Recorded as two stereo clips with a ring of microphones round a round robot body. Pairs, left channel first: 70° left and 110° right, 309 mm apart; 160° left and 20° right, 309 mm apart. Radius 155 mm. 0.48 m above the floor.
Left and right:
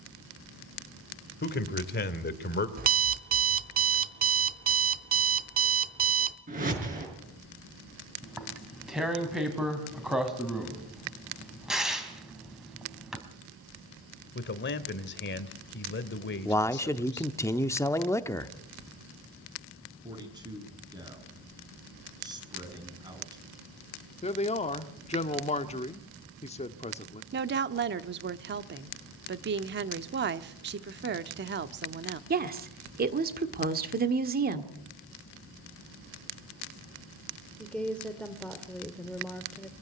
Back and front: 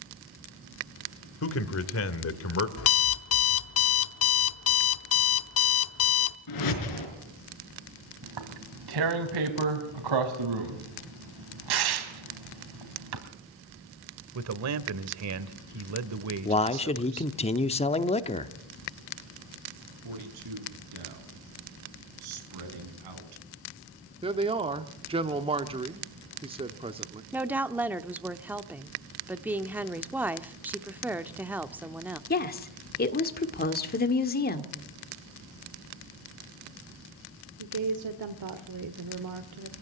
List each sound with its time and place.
1.4 s a man speaking: 120° left, 2 m
2.8 s an alarm clock: 170° right, 0.7 m
6.5 s a whoosh: straight behind, 5.5 m
8.2 s tearing paper: 25° right, 3 m
14.3 s a man speaking: 15° left, 1.6 m
16.4 s a man speaking: 130° left, 0.9 m
20.0 s a man speaking: 35° right, 5.5 m
24.2 s a man speaking: 25° left, 1.3 m
27.3 s a woman speaking: 100° right, 1.0 m
32.3 s a woman speaking: 160° right, 1.6 m
37.6 s a woman speaking: 20° right, 1.5 m